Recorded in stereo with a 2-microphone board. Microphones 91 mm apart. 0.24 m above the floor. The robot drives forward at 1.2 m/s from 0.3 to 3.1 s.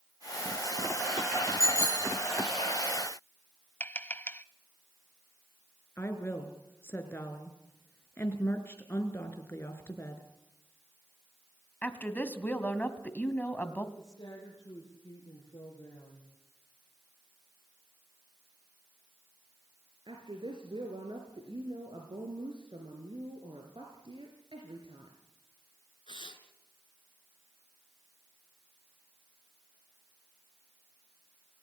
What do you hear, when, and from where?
1.6 s a bicycle bell: 35° right (ahead or behind), 2.5 m; by 2.1 s 45° right (ahead or behind), 1.9 m
3.8 s tapping: 20° left (ahead or behind), 0.6 m
6.0 s a woman speaking: 25° left (ahead or behind), 3.5 m
11.8 s a woman speaking: 15° left (ahead or behind), 1.9 m
13.9 s a woman speaking: 45° left (ahead or behind), 6.5 m
20.1 s a woman speaking: 65° right (ahead or behind), 4 m
26.1 s tearing paper: 65° left (ahead or behind), 2.5 m